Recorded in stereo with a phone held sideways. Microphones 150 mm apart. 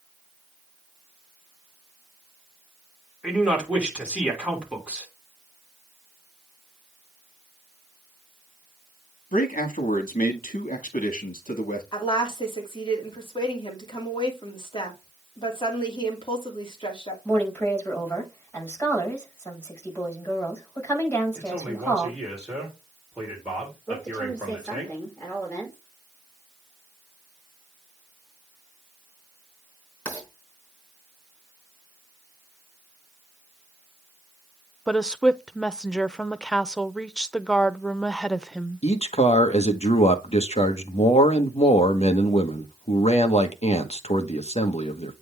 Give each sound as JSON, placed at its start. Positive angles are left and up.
{"t": 3.2, "sound": "a man speaking", "side_deg": -5, "distance_m": 3.0}
{"t": 9.3, "sound": "a man speaking", "side_deg": 80, "distance_m": 1.7}
{"t": 11.9, "sound": "a woman speaking", "side_deg": 35, "distance_m": 2.5}
{"t": 17.2, "sound": "a woman speaking", "side_deg": 15, "distance_m": 5.0}
{"t": 21.4, "sound": "a man speaking", "side_deg": -5, "distance_m": 3.5}
{"t": 23.9, "sound": "a woman speaking", "side_deg": 10, "distance_m": 4.0}
{"t": 30.1, "sound": "writing", "side_deg": 15, "distance_m": 4.5}
{"t": 34.9, "sound": "a woman speaking", "side_deg": 5, "distance_m": 0.5}
{"t": 38.8, "sound": "a man speaking", "side_deg": 50, "distance_m": 1.1}